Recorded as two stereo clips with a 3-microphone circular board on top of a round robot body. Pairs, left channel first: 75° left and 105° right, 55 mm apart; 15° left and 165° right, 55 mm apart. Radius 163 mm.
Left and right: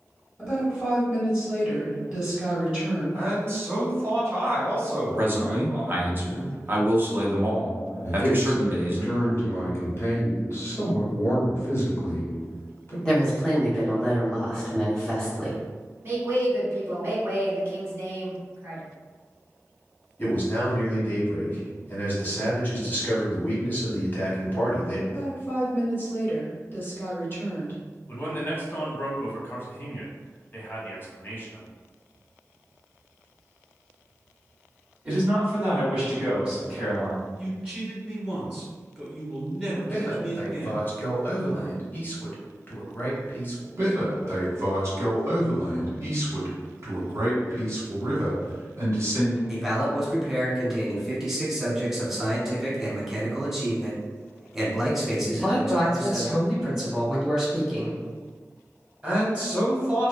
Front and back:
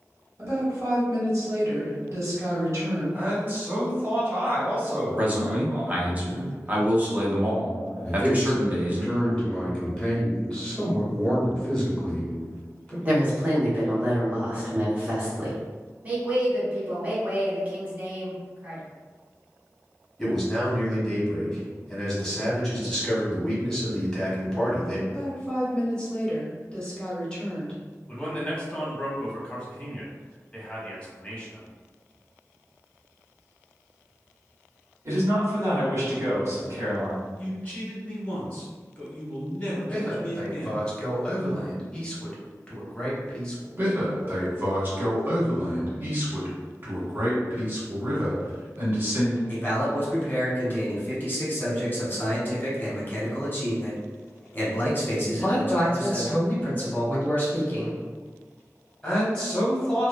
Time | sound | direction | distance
0.4 | a woman speaking | straight behind | 1.5 m
3.1 | a man speaking | 125° right | 1.7 m
5.2 | a man speaking | 125° right | 0.9 m
8.0 | a man speaking | 80° left | 1.3 m
13.1 | a woman speaking | 150° left | 1.0 m
16.0 | a woman speaking | 115° right | 1.7 m
20.2 | a man speaking | 90° left | 1.6 m
25.1 | a woman speaking | 80° left | 1.4 m
28.1 | a man speaking | 75° left | 1.2 m
35.0 | a man speaking | 175° right | 1.6 m
37.4 | a man speaking | 40° right | 1.5 m
39.9 | a man speaking | 80° left | 1.1 m
43.8 | a man speaking | 120° right | 1.7 m
49.5 | a man speaking | 25° right | 1.3 m
55.3 | a man speaking | 25° right | 1.4 m
59.0 | a man speaking | 50° right | 1.4 m